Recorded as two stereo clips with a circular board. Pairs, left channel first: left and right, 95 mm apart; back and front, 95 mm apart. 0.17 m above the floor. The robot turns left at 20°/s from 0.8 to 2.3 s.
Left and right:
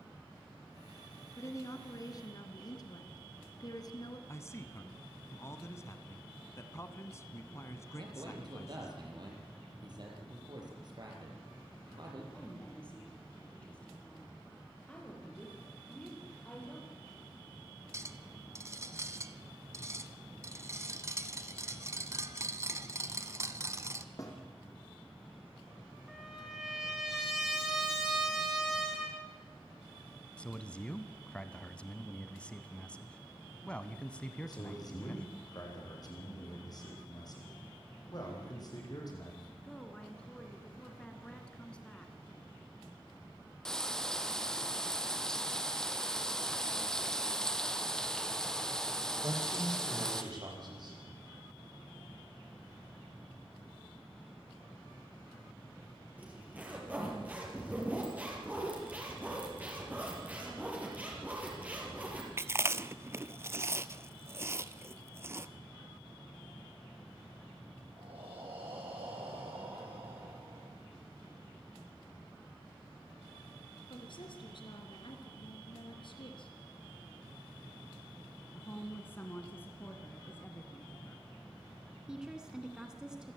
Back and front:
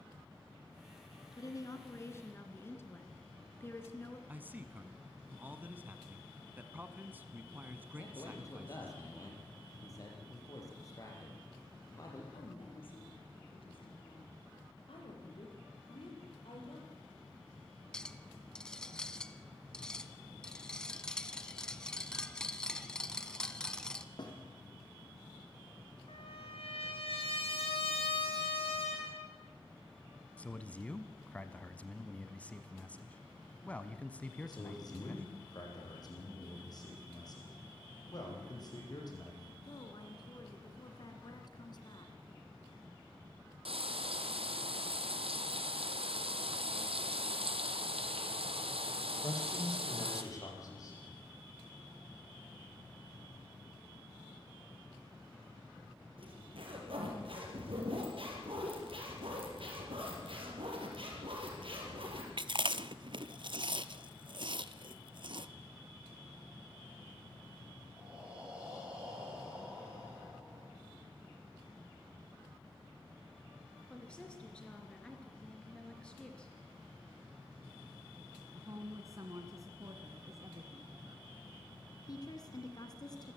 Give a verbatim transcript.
But in the operation of the intellect, there is no... I see, Colonel, from all that is happening, that providence requires great yeah, sacrifices. Does, anyway, he said, his voice distracted. By the way, I will do it. I will. So it is you? Cried the herdsman when he had received the message. Well, you can sleep here tonight, so you wish. Cried the herdsman when he had received the message. Well, you can sleep here tonight. Go, I implore you, before that brat comes back. Questions or exercises? Someone to support her is everything to her. Beatrice and Augustus took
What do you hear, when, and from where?
1.4 s a woman speaking: 140° left, 2 m; by 4.2 s 120° left, 2 m
4.3 s a man speaking: 55° left, 1.4 m
8.0 s a man speaking: 130° right, 5 m
12.3 s a woman speaking: 170° left, 5 m
17.9 s a clink: 105° right, 0.9 m
24.2 s a snare drum: 140° left, 4.5 m
26.1 s a trumpet: 175° right, 5.5 m
30.4 s a man speaking: 140° left, 1.0 m
34.5 s a man speaking: 135° left, 6.5 m
39.6 s a woman speaking: 165° left, 2 m
43.6 s frying: 5° left, 1.4 m
49.2 s a man speaking: 130° right, 8 m
56.2 s a zipper: 20° right, 5 m
62.4 s chewing: 30° right, 0.6 m
68.0 s breathing: 80° right, 7.5 m
73.9 s a woman speaking: 100° left, 3 m
78.5 s a woman speaking: 30° left, 1.5 m
82.1 s a woman speaking: 170° right, 1.6 m